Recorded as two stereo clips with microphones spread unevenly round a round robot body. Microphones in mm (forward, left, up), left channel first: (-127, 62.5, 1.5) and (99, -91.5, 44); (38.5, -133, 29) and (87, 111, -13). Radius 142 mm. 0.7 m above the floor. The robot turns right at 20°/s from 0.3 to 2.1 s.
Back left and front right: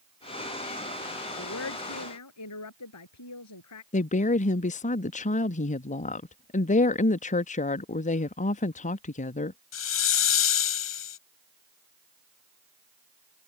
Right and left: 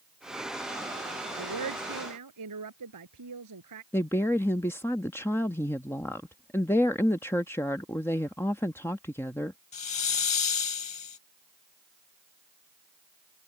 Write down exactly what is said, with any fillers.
The words came out, interrupted by peals and cracks. They buried him beside the child he had loved, and there in the churchyard where they had often talked together,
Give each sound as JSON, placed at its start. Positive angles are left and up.
{"t": 1.4, "sound": "a woman speaking", "azimuth_deg": 95}
{"t": 3.9, "sound": "a woman speaking", "azimuth_deg": 170}
{"t": 9.7, "sound": "a hiss", "azimuth_deg": -170}